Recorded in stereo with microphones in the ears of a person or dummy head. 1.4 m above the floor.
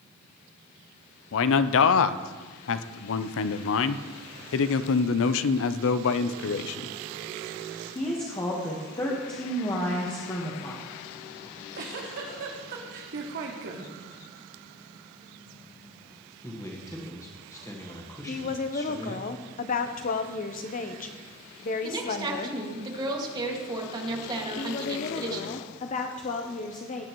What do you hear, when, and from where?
1.3 s a man speaking: 75° left (ahead or behind), 0.6 m
8.0 s a woman speaking: 20° left (ahead or behind), 1.3 m
11.4 s a giggle: 50° right (ahead or behind), 1.4 m
16.4 s a man speaking: 15° left (ahead or behind), 1.6 m
18.3 s a woman speaking: 40° left (ahead or behind), 0.8 m
21.8 s a woman speaking: 25° right (ahead or behind), 2 m
24.6 s a woman speaking: 35° left (ahead or behind), 0.6 m